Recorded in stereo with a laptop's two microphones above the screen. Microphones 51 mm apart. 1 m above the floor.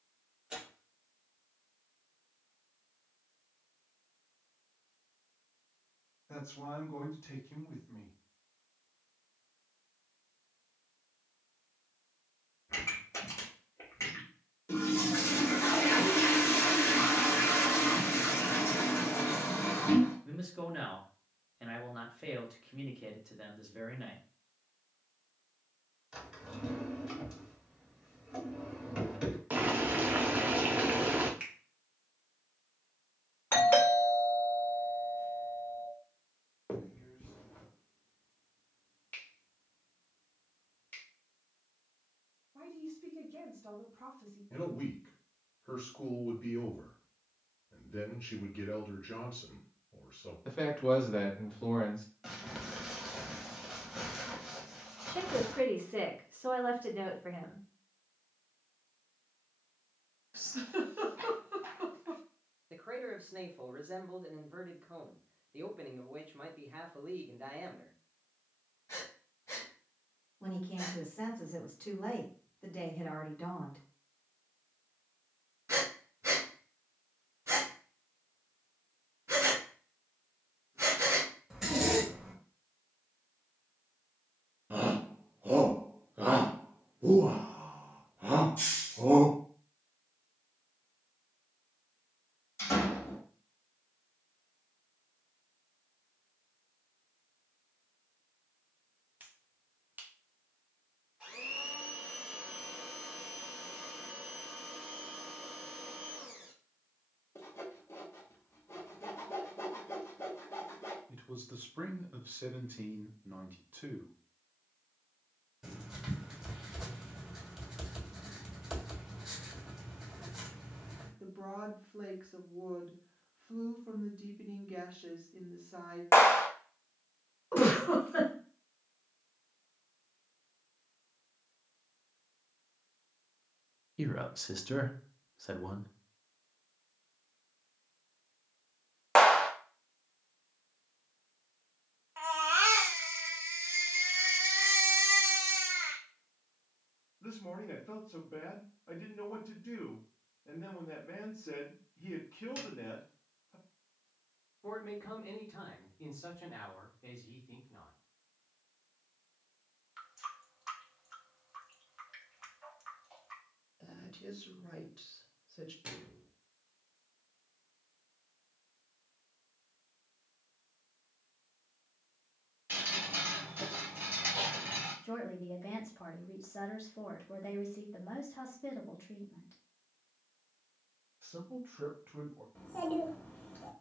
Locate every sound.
0.5 s tearing paper: 15° right (ahead or behind), 1.4 m
6.3 s a man speaking: 60° left (ahead or behind), 1.3 m
12.7 s a pop: 75° left (ahead or behind), 1.0 m
14.7 s a toilet flushing: 55° left (ahead or behind), 1.0 m
20.2 s a man speaking: 15° right (ahead or behind), 1.2 m
26.1 s a drawer: 15° right (ahead or behind), 1.6 m
29.5 s boiling: 35° right (ahead or behind), 0.6 m
31.4 s a finger snap: 25° right (ahead or behind), 1.1 m
33.5 s a doorbell: 45° left (ahead or behind), 1.8 m
36.7 s a finger snap: 35° left (ahead or behind), 0.7 m
42.5 s a woman speaking: 60° right (ahead or behind), 1.1 m
44.5 s a man speaking: 35° left (ahead or behind), 1.0 m
50.5 s a man speaking: 15° left (ahead or behind), 0.9 m
52.2 s crumpling: centre (ahead or behind), 0.6 m
55.1 s a woman speaking: 35° right (ahead or behind), 0.9 m
60.3 s a giggle: 45° right (ahead or behind), 0.6 m
62.7 s a man speaking: 30° right (ahead or behind), 0.7 m
68.9 s breathing: 70° left (ahead or behind), 1.5 m
70.4 s a woman speaking: 25° left (ahead or behind), 1.2 m
75.7 s breathing: 65° right (ahead or behind), 1.4 m
81.5 s a zipper: 5° right (ahead or behind), 0.8 m
84.7 s a shout: 35° right (ahead or behind), 0.6 m
88.6 s a hiss: 35° left (ahead or behind), 0.8 m
92.6 s a door slam: 65° left (ahead or behind), 1.1 m
99.2 s a finger snap: 35° right (ahead or behind), 0.6 m
101.2 s a blender: 15° right (ahead or behind), 1.5 m
107.3 s sawing: 60° left (ahead or behind), 0.8 m
111.1 s a man speaking: 40° right (ahead or behind), 0.8 m
115.6 s writing: 10° right (ahead or behind), 1.6 m
121.2 s a woman speaking: 25° right (ahead or behind), 1.2 m
126.1 s a clap: 55° left (ahead or behind), 1.0 m
127.5 s a giggle: 45° left (ahead or behind), 1.3 m
134.0 s a man speaking: centre (ahead or behind), 0.5 m
139.2 s a clap: 10° left (ahead or behind), 0.7 m
142.2 s a baby crying: 55° right (ahead or behind), 0.7 m
147.2 s a man speaking: 65° left (ahead or behind), 0.9 m
152.6 s a snare drum: 20° right (ahead or behind), 0.8 m
154.6 s a man speaking: 70° left (ahead or behind), 1.2 m
160.0 s a running tap: 10° right (ahead or behind), 1.1 m
163.8 s a woman speaking: 20° left (ahead or behind), 0.9 m
165.8 s a microwave: 20° right (ahead or behind), 0.5 m
172.7 s dripping: 40° right (ahead or behind), 1.2 m
175.0 s a woman speaking: 65° left (ahead or behind), 0.9 m
181.2 s a man speaking: 40° right (ahead or behind), 0.6 m
182.6 s a child speaking: 40° left (ahead or behind), 0.8 m